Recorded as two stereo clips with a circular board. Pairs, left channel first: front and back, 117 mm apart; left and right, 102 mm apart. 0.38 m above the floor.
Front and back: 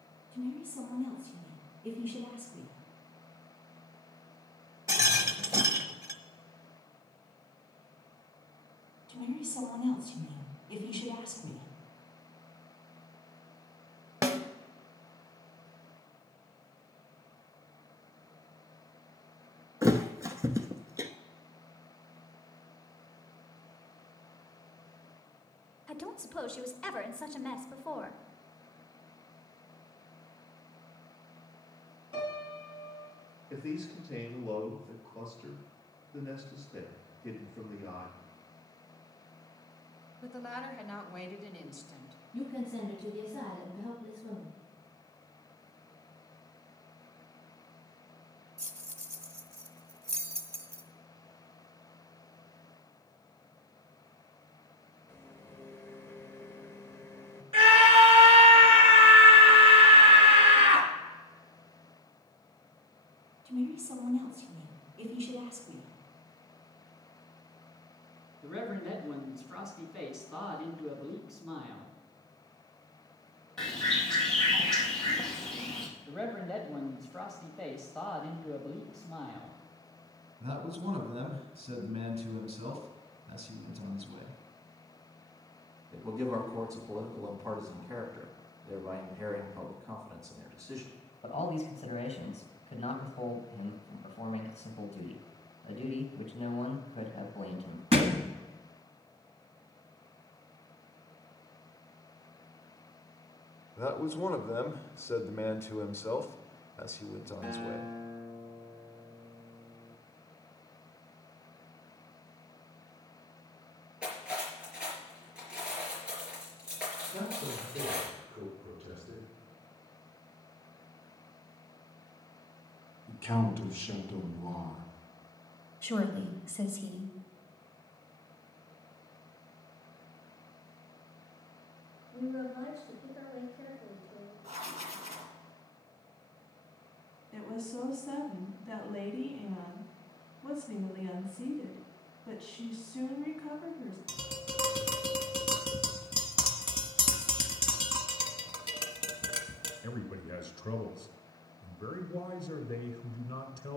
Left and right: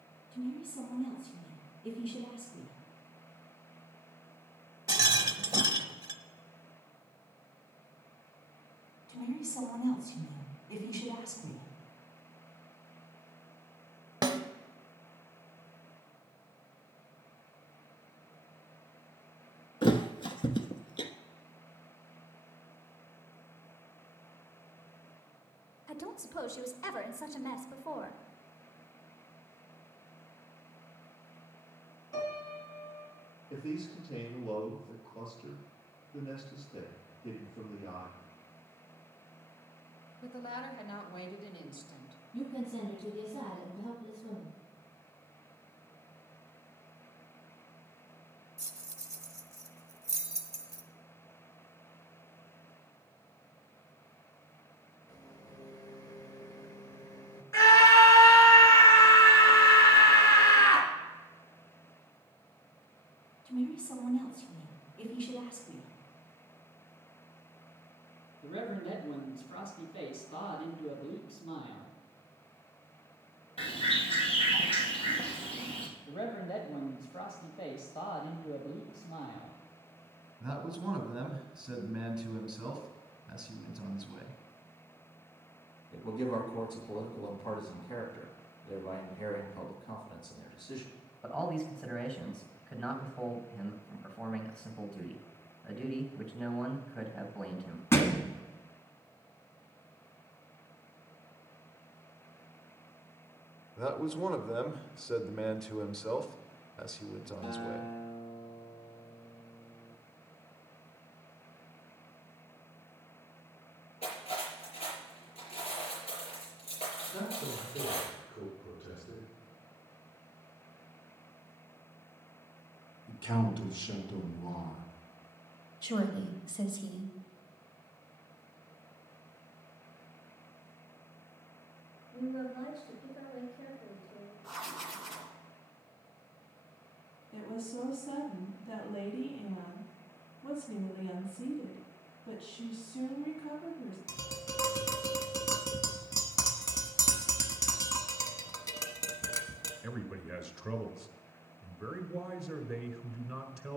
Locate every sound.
0.3 s a woman speaking: 110° left, 3.5 m
4.9 s a rattle: 125° right, 0.9 m
9.1 s a woman speaking: 45° left, 3 m
14.2 s a snare drum: 125° right, 0.8 m
19.8 s a thud: 120° left, 0.8 m
25.9 s a woman speaking: 75° left, 1.2 m
32.1 s a piano: 140° left, 3.5 m
33.5 s a man speaking: 90° left, 5 m
40.2 s a woman speaking: 90° left, 2.5 m
42.3 s a woman speaking: 80° left, 5.5 m
48.6 s keys jangling: 130° right, 1.0 m
55.1 s a microwave: 65° left, 0.8 m
57.5 s a scream: 145° left, 4 m
63.5 s a woman speaking: 165° left, 3.5 m
68.4 s a man speaking: 95° left, 3.5 m
73.6 s a bird: 85° left, 3.5 m
76.1 s a man speaking: 85° left, 1.6 m
80.4 s a man speaking: 170° right, 3.5 m
85.9 s a man speaking: 120° left, 3 m
91.2 s a man speaking: 15° left, 1.9 m
97.9 s a thud: 155° left, 1.6 m
103.8 s a man speaking: 10° left, 1.1 m
107.4 s a guitar: 105° left, 3 m
114.0 s cutlery clinking: 100° left, 4.5 m
117.1 s a man speaking: 150° left, 4 m
123.1 s a man speaking: 70° left, 2.5 m
125.8 s a woman speaking: 65° left, 1.9 m
132.1 s a woman speaking: 60° left, 2.5 m
134.4 s writing: straight behind, 2.5 m
137.3 s a woman speaking: 85° left, 2.5 m
144.1 s tapping: 140° left, 1.1 m
149.8 s a man speaking: 10° right, 1.5 m